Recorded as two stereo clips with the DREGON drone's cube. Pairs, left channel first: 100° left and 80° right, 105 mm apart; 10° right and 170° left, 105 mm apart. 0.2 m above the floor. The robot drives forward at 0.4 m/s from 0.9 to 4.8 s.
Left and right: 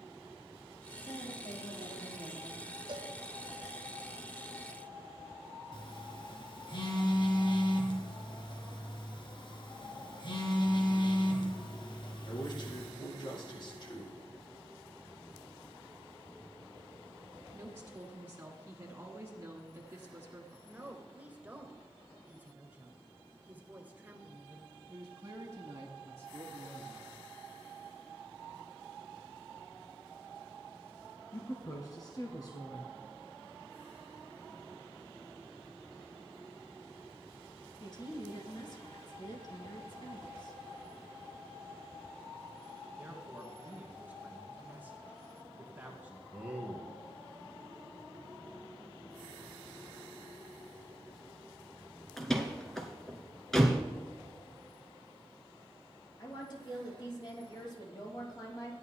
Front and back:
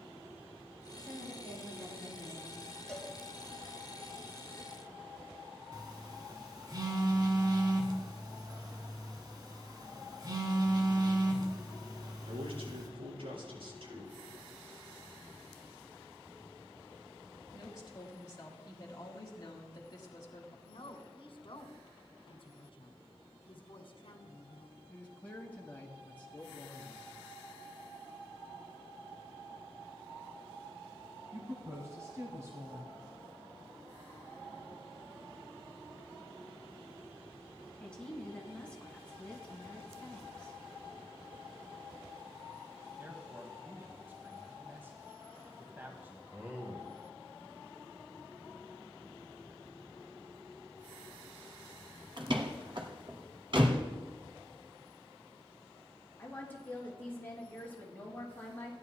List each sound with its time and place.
1.0 s a woman speaking: 85° left, 5.5 m; by 2.8 s 95° left, 5.5 m
2.9 s a cowbell: 95° right, 1.4 m
5.7 s a phone buzzing: 125° left, 1.7 m
12.2 s a man speaking: 140° left, 6 m
17.5 s a woman speaking: 25° right, 1.5 m
20.6 s a woman speaking: 10° right, 1.7 m
24.9 s a man speaking: 65° right, 1.5 m
31.3 s a woman speaking: 125° left, 1.3 m
37.8 s a woman speaking: 70° left, 2.5 m
43.0 s a man speaking: 135° right, 1.9 m
46.3 s a man speaking: 135° right, 1.7 m
52.2 s a door slam: 175° right, 1.6 m
56.2 s a woman speaking: 60° left, 4.5 m